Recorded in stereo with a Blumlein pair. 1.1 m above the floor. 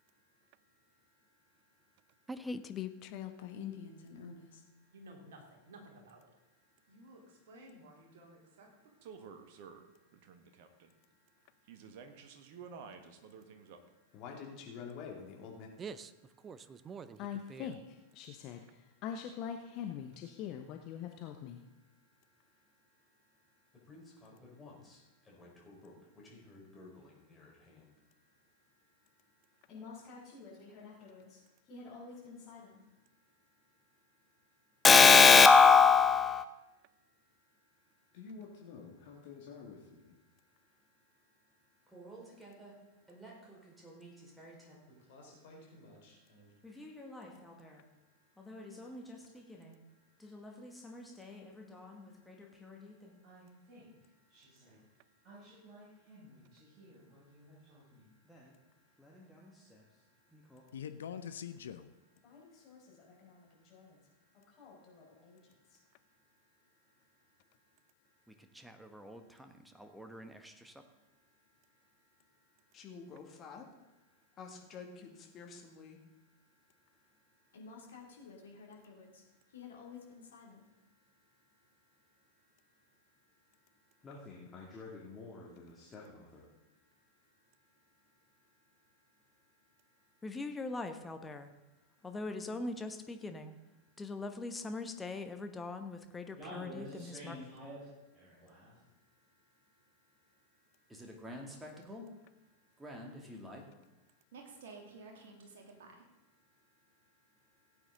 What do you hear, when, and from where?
2.3 s a woman speaking: 15° right, 0.6 m; by 4.7 s 60° left, 2.5 m
4.9 s a man speaking: 60° right, 2.5 m
6.9 s a woman speaking: 55° right, 3 m
9.0 s a man speaking: 50° right, 1.5 m
14.1 s a man speaking: 40° left, 2.5 m
15.8 s a man speaking: 25° right, 0.6 m
17.2 s a woman speaking: 40° left, 0.8 m
23.7 s a man speaking: 15° left, 4.5 m
29.7 s a woman speaking: 30° left, 5.5 m
34.9 s an alarm: 15° left, 0.6 m
38.1 s a man speaking: 50° left, 2.0 m
41.9 s a woman speaking: 10° right, 5 m
44.9 s a man speaking: 50° left, 4.5 m
46.6 s a woman speaking: 5° left, 2.0 m
53.2 s a woman speaking: 30° right, 7 m
58.2 s a man speaking: straight ahead, 1.9 m
60.7 s a man speaking: 65° left, 0.6 m
62.1 s a woman speaking: 35° left, 5 m
68.3 s a man speaking: 5° right, 1.2 m
72.7 s a woman speaking: 30° left, 2 m
77.5 s a woman speaking: 65° left, 3 m
84.0 s a man speaking: 20° left, 2.5 m
90.2 s a woman speaking: 10° left, 1.1 m
96.3 s a man speaking: 20° right, 5.5 m
100.9 s a man speaking: 10° right, 2.5 m
104.3 s a woman speaking: 55° right, 3 m